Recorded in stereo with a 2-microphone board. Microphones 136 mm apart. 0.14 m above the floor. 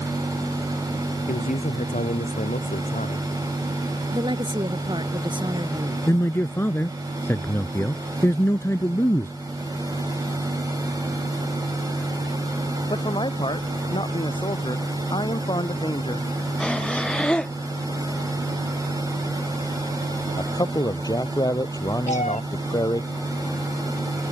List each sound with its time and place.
1.3 s a man speaking: 80° left
4.1 s a woman speaking: 40° right (ahead or behind)
6.1 s a man speaking: 20° left (ahead or behind)
12.9 s a man speaking: 40° left (ahead or behind)
16.6 s breathing: 10° left (ahead or behind)
20.4 s a man speaking: 30° left (ahead or behind)
22.1 s a cat meowing: 65° left (ahead or behind)